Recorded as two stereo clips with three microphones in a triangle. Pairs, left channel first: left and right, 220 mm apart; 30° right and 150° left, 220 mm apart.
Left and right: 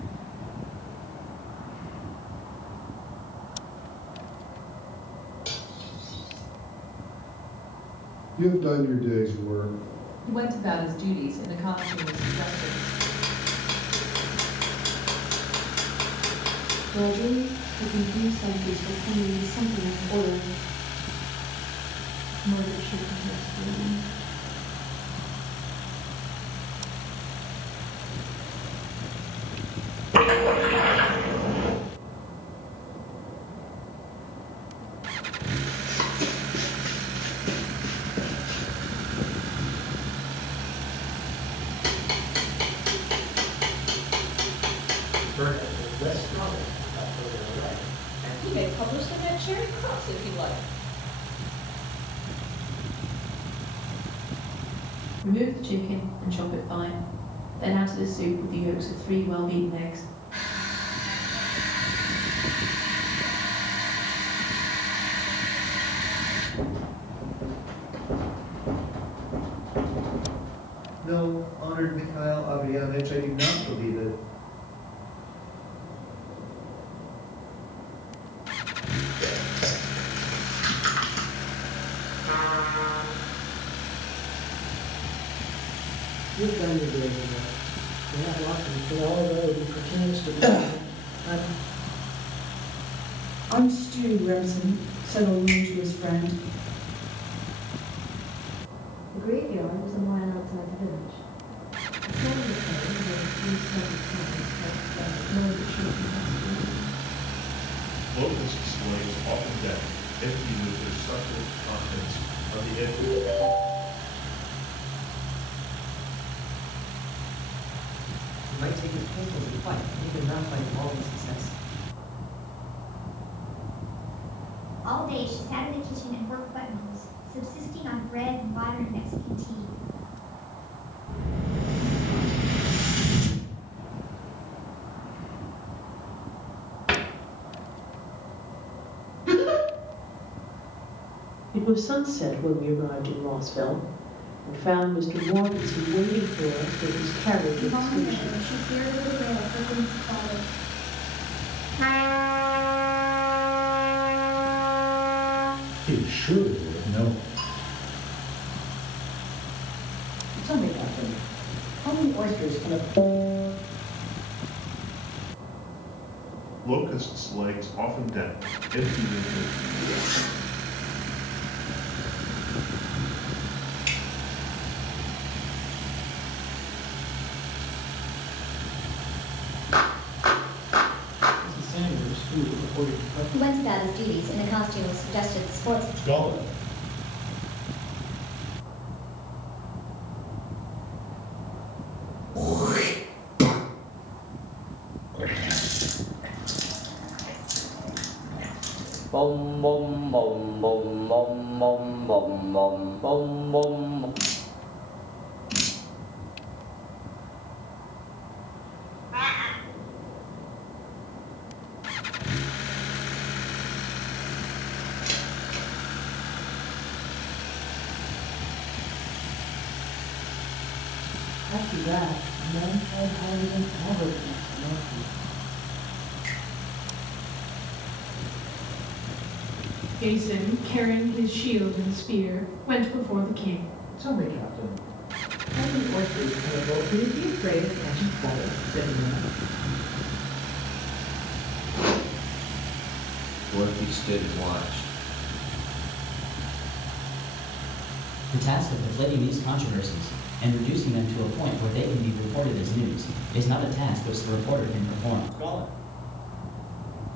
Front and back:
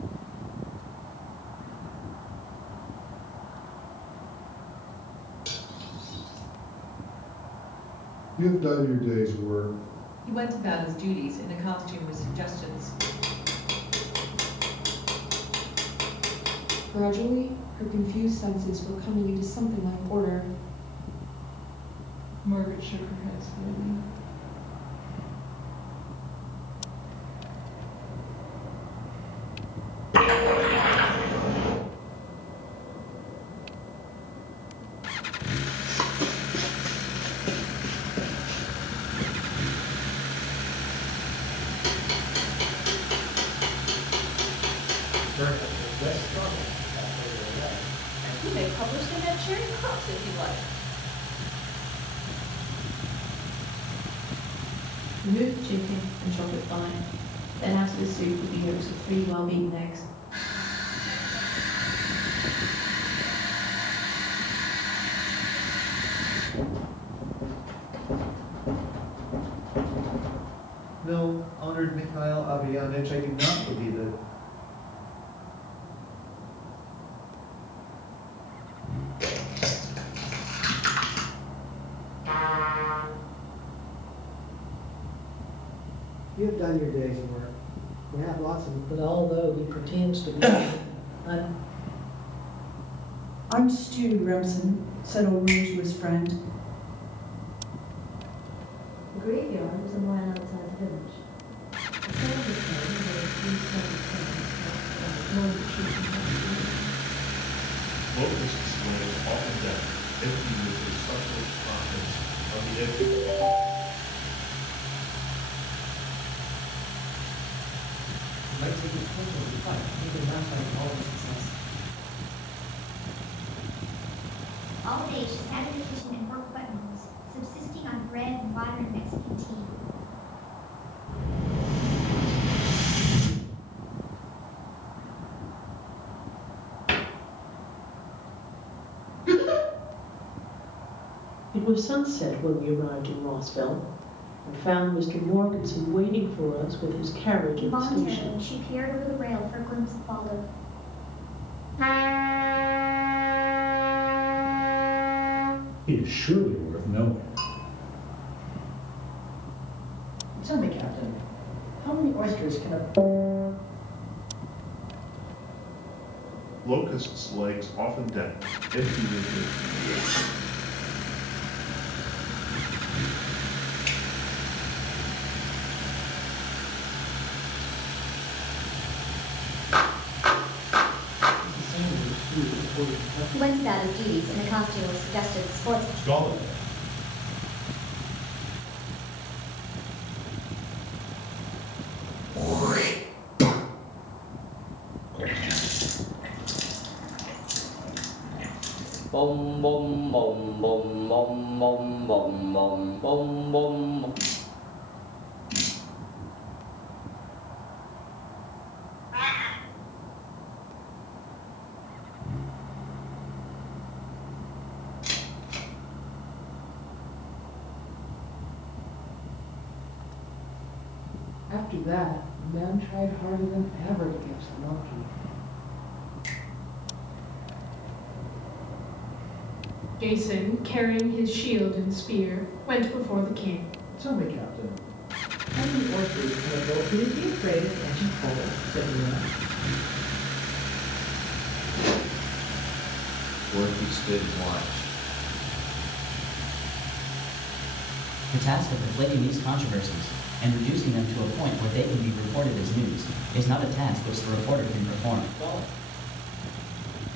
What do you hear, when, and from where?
5.5 s cutlery clinking: 65° right, 2.5 m
8.4 s a man speaking: 75° right, 1.3 m
10.3 s a woman speaking: 30° right, 1.3 m
13.0 s ticking: 145° right, 1.1 m
16.9 s a woman speaking: 80° right, 1.2 m
22.4 s a woman speaking: 95° right, 1.8 m
30.1 s a splash: 35° right, 1.8 m
35.7 s running footsteps: 150° right, 0.8 m; by 39.9 s 70° right, 2 m
41.8 s ticking: 45° right, 1.8 m
45.4 s a man speaking: 25° right, 2.5 m
48.4 s a woman speaking: 65° left, 1.0 m
55.2 s a woman speaking: 45° right, 1.2 m
60.3 s crushing: 160° right, 1.6 m
66.6 s a rattle: 55° right, 1.8 m
71.0 s a man speaking: 140° right, 1.4 m
73.4 s a cough: 55° right, 2 m
79.2 s tearing paper: 70° right, 1.1 m
82.2 s a trumpet: 70° right, 1.1 m
86.4 s a man speaking: 75° right, 1.9 m
88.9 s a man speaking: 50° right, 1.0 m
90.4 s a gasp: 80° left, 0.6 m
93.5 s a woman speaking: 110° right, 1.3 m
95.5 s a finger snap: 130° right, 1.9 m
99.1 s a woman speaking: 110° right, 1.6 m
105.3 s a woman speaking: 55° right, 1.7 m
108.1 s a man speaking: 65° right, 1.6 m
113.0 s a ringtone: 60° right, 2 m
118.5 s a man speaking: 5° right, 1.6 m
124.8 s a woman speaking: 110° right, 1.8 m
131.1 s an explosion: 85° right, 0.7 m
136.9 s a cupboard door: 5° right, 1.0 m
139.3 s a giggle: 40° right, 2.5 m
141.5 s a woman speaking: 40° right, 1.0 m
147.6 s a woman speaking: 110° right, 1.7 m
151.8 s a trumpet: 65° right, 0.7 m
155.9 s a man speaking: 170° left, 0.9 m
157.4 s a bell: 105° right, 1.1 m
160.3 s a man speaking: 25° right, 1.7 m
163.0 s a piano: 55° left, 0.5 m
166.6 s a man speaking: 155° right, 1.5 m
169.5 s a zipper: 105° right, 0.9 m
173.9 s dripping: 70° right, 1.0 m
179.7 s a clap: 60° left, 0.7 m
181.4 s a man speaking: 35° right, 1.5 m
183.3 s a woman speaking: 75° left, 1.0 m
186.0 s a man speaking: 75° left, 1.3 m
192.3 s throat clearing: 20° right, 2.5 m
195.1 s a running tap: 30° right, 0.7 m
199.1 s singing: 20° right, 0.5 m
204.2 s dripping: straight ahead, 0.6 m
209.1 s a cat meowing: 145° right, 1.7 m
215.0 s a camera shutter: 35° right, 1.2 m
221.5 s a woman speaking: 45° right, 1.9 m
226.2 s a finger snap: 80° right, 1.2 m
230.0 s a woman speaking: 125° right, 1.7 m
233.9 s a man speaking: 75° right, 2.5 m
236.9 s a man speaking: 90° right, 1.7 m
241.7 s a whoosh: 10° right, 0.8 m
243.5 s a man speaking: 70° right, 1.1 m
248.3 s a man speaking: 65° left, 1.1 m
255.3 s a man speaking: 40° right, 1.1 m